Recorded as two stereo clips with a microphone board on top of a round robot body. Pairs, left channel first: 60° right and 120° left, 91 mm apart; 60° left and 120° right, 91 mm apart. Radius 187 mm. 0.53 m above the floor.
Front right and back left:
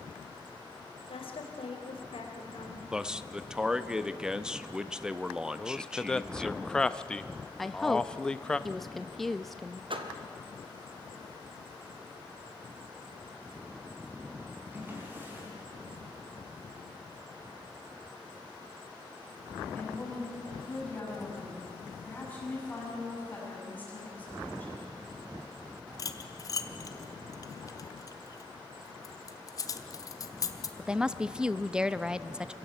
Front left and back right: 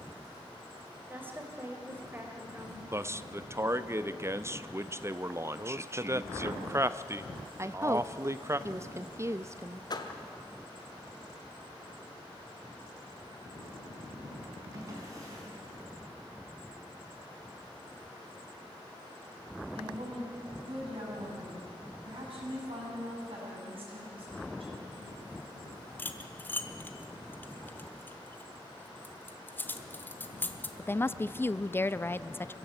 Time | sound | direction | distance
1.1 | a woman speaking | 55° right | 3 m
2.9 | a man speaking | 165° right | 1.0 m
5.6 | a man speaking | 135° right | 0.8 m
7.6 | a woman speaking | 145° right | 0.8 m
9.9 | a door slam | 100° left | 1.7 m
14.7 | a drawer | 170° right | 4.5 m
19.8 | a woman speaking | 135° right | 7 m
26.0 | cutlery clinking | 10° right | 1.1 m
30.8 | a woman speaking | 50° left | 0.7 m